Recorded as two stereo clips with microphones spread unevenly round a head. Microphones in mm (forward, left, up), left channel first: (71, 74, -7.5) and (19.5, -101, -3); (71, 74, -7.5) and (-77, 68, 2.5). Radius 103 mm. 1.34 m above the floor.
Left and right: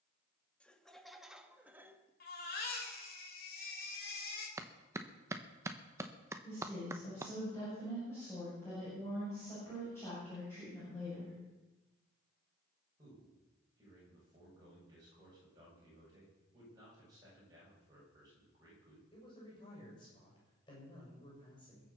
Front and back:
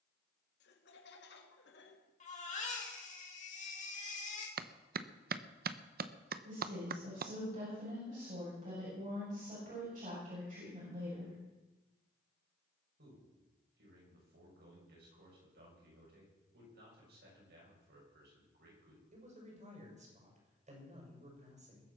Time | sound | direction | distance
0.6 | laughter | 10° right | 2 m
2.2 | a baby crying | 40° left | 4 m
4.6 | a clap | 175° left | 0.7 m
6.5 | a woman speaking | 155° left | 6.5 m
13.0 | a man speaking | straight behind | 7.5 m
19.1 | a man speaking | 145° left | 7 m